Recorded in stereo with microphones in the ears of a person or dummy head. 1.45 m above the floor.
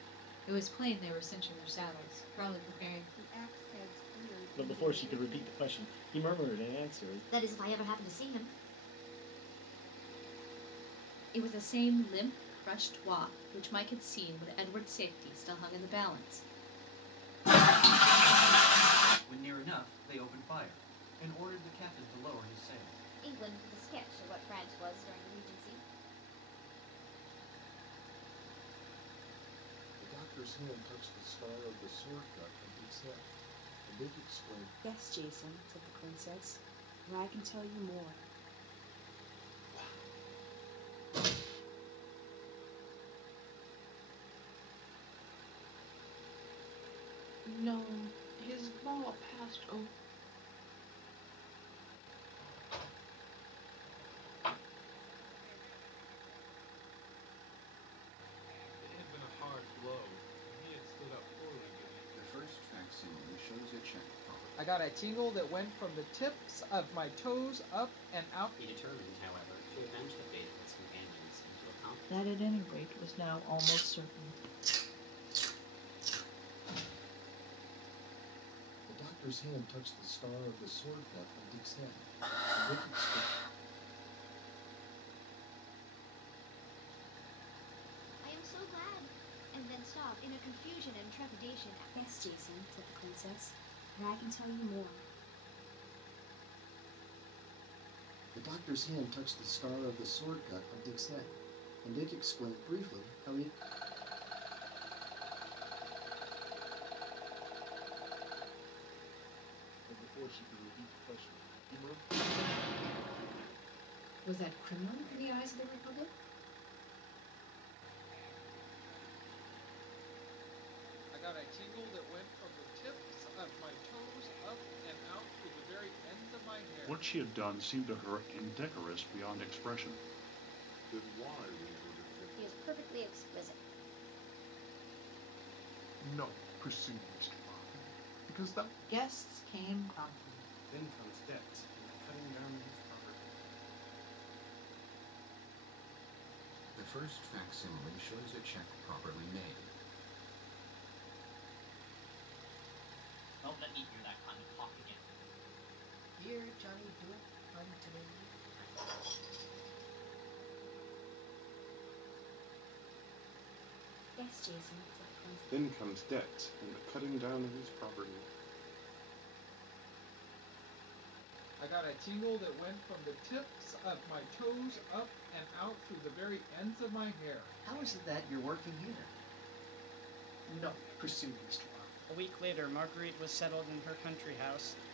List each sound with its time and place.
0.5 s a woman speaking: 65° left (ahead or behind), 0.7 m; by 3.1 s 25° left (ahead or behind), 2 m
3.2 s a woman speaking: 15° left (ahead or behind), 2 m
4.6 s a man speaking: 40° left (ahead or behind), 0.8 m
7.3 s a woman speaking: 70° left (ahead or behind), 1.2 m
11.3 s a woman speaking: 55° left (ahead or behind), 1.1 m
17.4 s a toilet flushing: 40° left (ahead or behind), 0.7 m
19.3 s a man speaking: 30° left (ahead or behind), 2 m
23.2 s a woman speaking: 5° left (ahead or behind), 0.7 m
30.0 s a man speaking: 20° right (ahead or behind), 1.2 m
34.8 s a woman speaking: 20° right (ahead or behind), 0.6 m
39.7 s whispering: 50° left (ahead or behind), 0.9 m
41.1 s a whoosh: 25° right (ahead or behind), 0.9 m
47.4 s a woman speaking: centre (ahead or behind), 1.4 m
52.4 s a drawer: 30° left (ahead or behind), 1.9 m
58.8 s a man speaking: 45° left (ahead or behind), 1.4 m
62.1 s a man speaking: 15° right (ahead or behind), 1.6 m
64.6 s a woman speaking: 15° left (ahead or behind), 0.5 m
68.6 s a man speaking: 70° left (ahead or behind), 1.2 m
72.1 s a woman speaking: 45° left (ahead or behind), 0.9 m
73.6 s chewing: 20° right (ahead or behind), 0.7 m
76.6 s a whoosh: 30° left (ahead or behind), 2.5 m
78.9 s a man speaking: 40° left (ahead or behind), 1.6 m
82.2 s breathing: 20° left (ahead or behind), 1.1 m
88.2 s a woman speaking: 55° left (ahead or behind), 0.8 m
92.0 s a woman speaking: 65° left (ahead or behind), 1.0 m
98.3 s a man speaking: 20° right (ahead or behind), 1.8 m
103.6 s a rattle: 5° left (ahead or behind), 1.9 m
109.9 s a man speaking: 30° left (ahead or behind), 1.0 m
112.1 s an explosion: 5° left (ahead or behind), 1.3 m
114.2 s a woman speaking: 55° left (ahead or behind), 1.4 m
121.1 s a woman speaking: 5° left (ahead or behind), 1.0 m
126.9 s a man speaking: 5° right (ahead or behind), 0.7 m
130.9 s a man speaking: centre (ahead or behind), 1.4 m
132.4 s a woman speaking: 40° right (ahead or behind), 0.5 m
136.0 s a man speaking: 15° left (ahead or behind), 0.7 m
138.8 s a woman speaking: 20° left (ahead or behind), 1.1 m
140.7 s a man speaking: 55° left (ahead or behind), 1.3 m
146.7 s a man speaking: 30° right (ahead or behind), 1.3 m
153.4 s a man speaking: 30° left (ahead or behind), 2.5 m
156.2 s a man speaking: 15° right (ahead or behind), 2 m
158.8 s keys jangling: 20° left (ahead or behind), 2 m
164.2 s a woman speaking: 30° left (ahead or behind), 2 m
165.5 s a man speaking: 20° right (ahead or behind), 0.6 m
171.6 s a woman speaking: 55° left (ahead or behind), 0.9 m
177.7 s a man speaking: 15° right (ahead or behind), 1.6 m
180.5 s a man speaking: 20° left (ahead or behind), 1.5 m
182.1 s a man speaking: 60° right (ahead or behind), 0.7 m